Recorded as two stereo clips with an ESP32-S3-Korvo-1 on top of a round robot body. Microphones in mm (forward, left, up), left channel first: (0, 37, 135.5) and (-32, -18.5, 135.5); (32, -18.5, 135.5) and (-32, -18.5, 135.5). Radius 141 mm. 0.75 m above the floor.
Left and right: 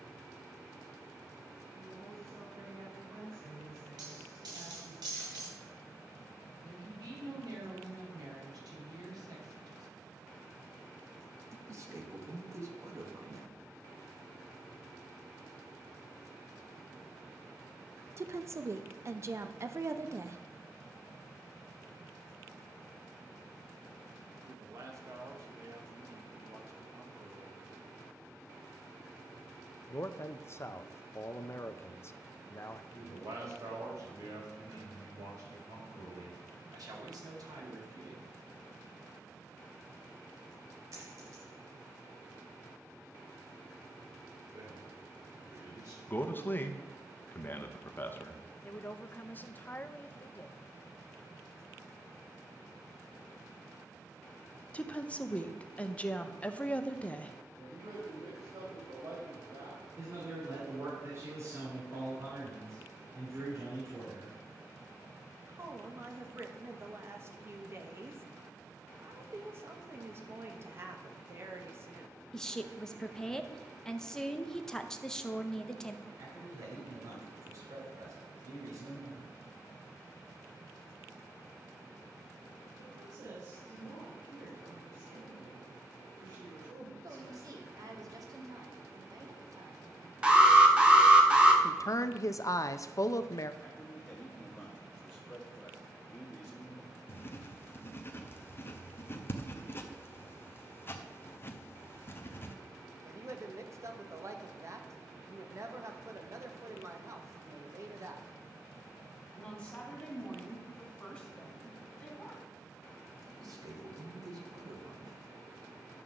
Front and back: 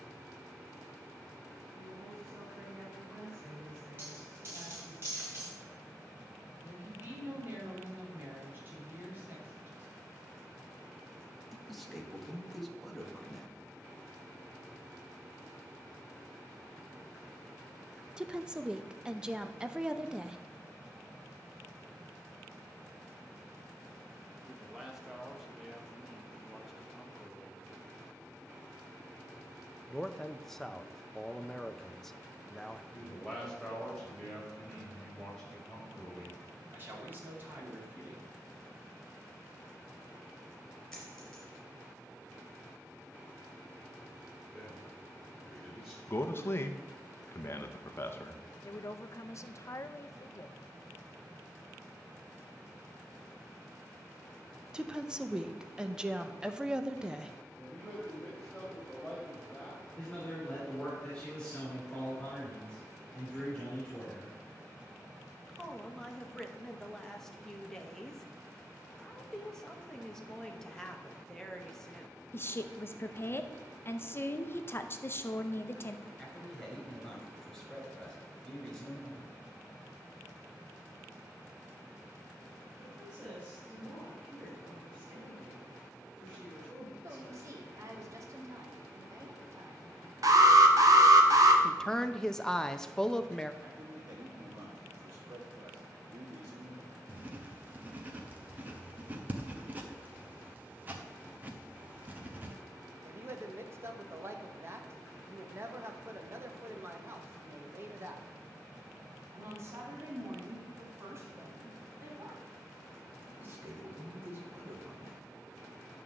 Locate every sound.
1.7 s a woman speaking: 105° right, 5 m
4.0 s a dropped coin: 125° right, 4 m
6.6 s a woman speaking: 125° right, 2.5 m
11.5 s a man speaking: 90° right, 1.8 m
18.2 s a woman speaking: 110° right, 0.6 m
24.4 s a man speaking: 100° right, 1.8 m
29.9 s a man speaking: 80° left, 0.6 m
32.9 s a man speaking: 95° right, 4.5 m
36.7 s a man speaking: 125° right, 3 m
40.9 s a dropped coin: 90° right, 3.5 m
44.5 s a man speaking: 95° right, 3 m
46.1 s a man speaking: 25° left, 0.9 m
48.6 s a woman speaking: 10° left, 0.7 m
54.7 s a woman speaking: 115° left, 0.8 m
57.6 s a man speaking: 90° right, 4 m
60.0 s a man speaking: 75° right, 3 m
65.5 s a woman speaking: 80° right, 1.3 m
72.3 s a woman speaking: 15° right, 0.9 m
76.2 s a man speaking: 85° right, 4.5 m
82.8 s a woman speaking: 105° right, 4.5 m
87.0 s a woman speaking: 140° right, 1.8 m
90.2 s an alarm: 165° left, 1.6 m
91.6 s a woman speaking: 80° left, 0.5 m
93.6 s a man speaking: 140° left, 2 m
97.1 s writing: 115° left, 0.7 m
103.0 s a man speaking: 140° right, 1.3 m
109.3 s a woman speaking: 130° left, 3 m
113.2 s a man speaking: 125° right, 2.5 m